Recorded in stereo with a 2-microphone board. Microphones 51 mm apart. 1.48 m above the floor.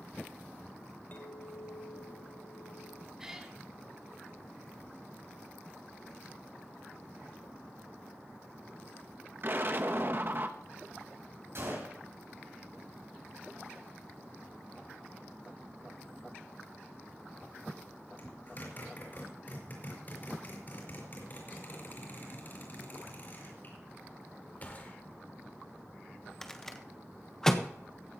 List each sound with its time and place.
1.1 s a clink: 40° left (ahead or behind), 3 m
3.2 s a cat meowing: 15° right (ahead or behind), 2.5 m
9.4 s an explosion: 45° right (ahead or behind), 0.9 m
11.6 s a gunshot: 60° right (ahead or behind), 6 m
18.2 s a zipper: 45° left (ahead or behind), 5 m
24.6 s a gunshot: 35° left (ahead or behind), 1.6 m
26.4 s a rattle: 10° left (ahead or behind), 1.1 m